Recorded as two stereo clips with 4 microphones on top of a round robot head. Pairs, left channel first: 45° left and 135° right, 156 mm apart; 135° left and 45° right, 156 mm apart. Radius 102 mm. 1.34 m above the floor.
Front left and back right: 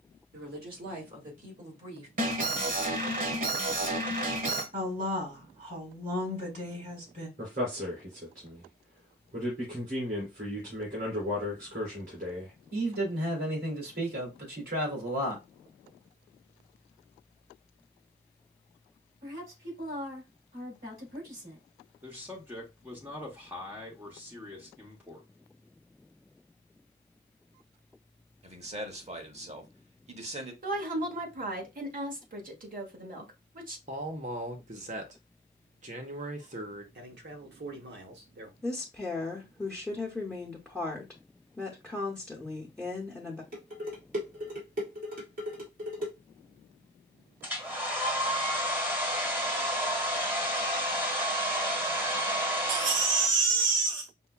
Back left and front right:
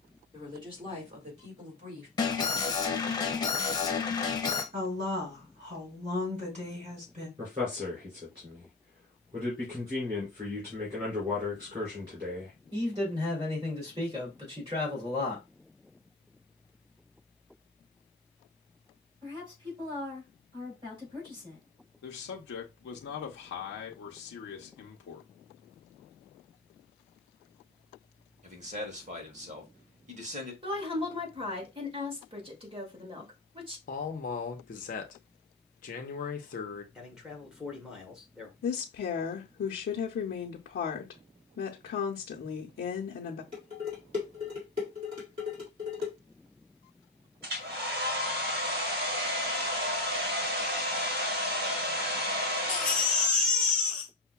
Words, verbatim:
The religious life of the people of Brief. Allah, how long the day has been. Professor, he said to me, would it be convenient for you to make an underwater excursion today? Eve didn't have anything to speak of, but she travels a lot. Perhaps people are, are about to purchase it. Their subject was not of high or serious import. Having satisfied himself, he descended. So I humbled my pride and asked Bridget to go for the milk, which... Pall Mall Gazette, January third. Having traveled forty miles, there... This pair, who should have remained apart, met constantly in and about...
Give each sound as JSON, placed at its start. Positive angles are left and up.
{"t": 0.3, "sound": "a woman speaking", "azimuth_deg": -115, "distance_m": 1.4}
{"t": 2.2, "sound": "an alarm", "azimuth_deg": -160, "distance_m": 1.0}
{"t": 4.7, "sound": "a woman speaking", "azimuth_deg": -90, "distance_m": 2.5}
{"t": 7.4, "sound": "a man speaking", "azimuth_deg": -105, "distance_m": 2.5}
{"t": 12.7, "sound": "a man speaking", "azimuth_deg": -110, "distance_m": 2.0}
{"t": 19.2, "sound": "a woman speaking", "azimuth_deg": -110, "distance_m": 2.5}
{"t": 22.0, "sound": "a man speaking", "azimuth_deg": 145, "distance_m": 0.6}
{"t": 28.4, "sound": "a man speaking", "azimuth_deg": -90, "distance_m": 1.1}
{"t": 30.6, "sound": "a woman speaking", "azimuth_deg": -105, "distance_m": 1.2}
{"t": 33.9, "sound": "a man speaking", "azimuth_deg": 180, "distance_m": 0.7}
{"t": 37.0, "sound": "a man speaking", "azimuth_deg": -130, "distance_m": 1.1}
{"t": 38.6, "sound": "a woman speaking", "azimuth_deg": 130, "distance_m": 0.7}
{"t": 43.5, "sound": "dishes clattering", "azimuth_deg": -100, "distance_m": 1.9}
{"t": 47.4, "sound": "a hair dryer", "azimuth_deg": -60, "distance_m": 1.1}
{"t": 52.7, "sound": "a baby crying", "azimuth_deg": -140, "distance_m": 0.7}